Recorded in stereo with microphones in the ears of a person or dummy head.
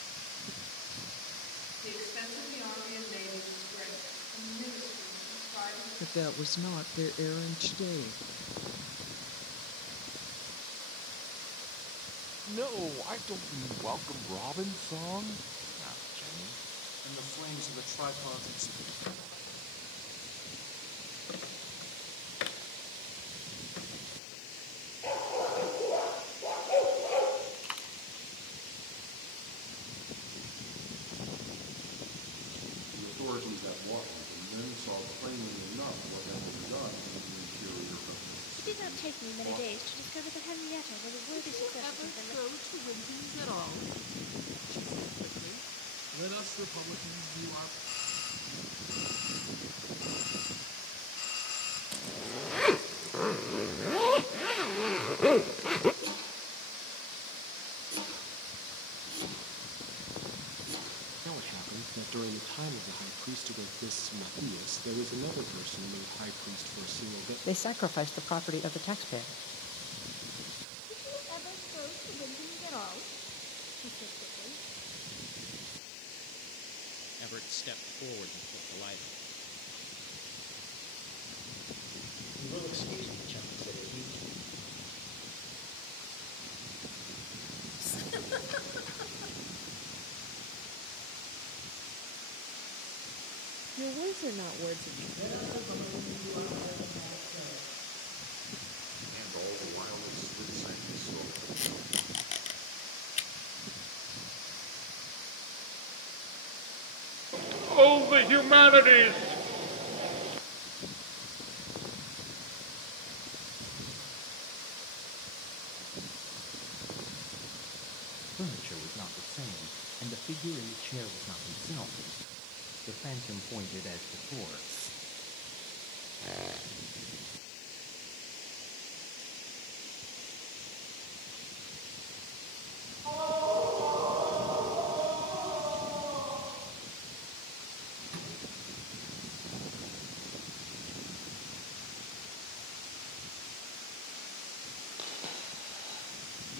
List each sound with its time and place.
1.8 s a woman speaking: 40° left (ahead or behind), 9 m
6.0 s a woman speaking: 75° left (ahead or behind), 0.6 m
12.5 s a man speaking: 10° right (ahead or behind), 0.6 m
17.0 s a man speaking: 70° left (ahead or behind), 3.5 m
18.9 s a drawer: 55° left (ahead or behind), 1.8 m
25.0 s a dog barking: 10° left (ahead or behind), 7.5 m
27.5 s a dropped coin: 5° right (ahead or behind), 2 m
33.0 s a man speaking: 80° right, 3.5 m
38.6 s a woman speaking: 45° left (ahead or behind), 1.1 m
41.3 s a woman speaking: 70° left (ahead or behind), 1.3 m
46.1 s a man speaking: 80° right, 1.7 m
47.9 s a doorbell: 55° left (ahead or behind), 6.5 m
51.9 s a zipper: centre (ahead or behind), 0.6 m
56.0 s chopping: 25° right (ahead or behind), 5.5 m
61.2 s a man speaking: 65° right (ahead or behind), 1.4 m
67.5 s a man speaking: 25° left (ahead or behind), 0.9 m
70.9 s a woman speaking: 25° left (ahead or behind), 2 m
77.2 s a man speaking: 50° left (ahead or behind), 0.9 m
82.4 s a man speaking: 30° left (ahead or behind), 7.5 m
87.8 s a giggle: 60° left (ahead or behind), 2 m
93.8 s a woman speaking: 40° right (ahead or behind), 0.6 m
95.2 s a man speaking: 65° right (ahead or behind), 6 m
99.1 s a man speaking: 60° right (ahead or behind), 4 m
101.3 s tape being pulled: 35° left (ahead or behind), 1.8 m
107.3 s a shout: 35° right (ahead or behind), 1.3 m
113.5 s a thud: 70° right (ahead or behind), 7 m
118.4 s a man speaking: 10° left (ahead or behind), 1.2 m
124.7 s tape being pulled: 75° right (ahead or behind), 5.5 m
126.2 s a squeak: 5° right (ahead or behind), 1.1 m
133.1 s a scream: 20° right (ahead or behind), 2.5 m
138.1 s a microwave: 65° right (ahead or behind), 7.5 m
145.0 s a dropped coin: 10° right (ahead or behind), 9.5 m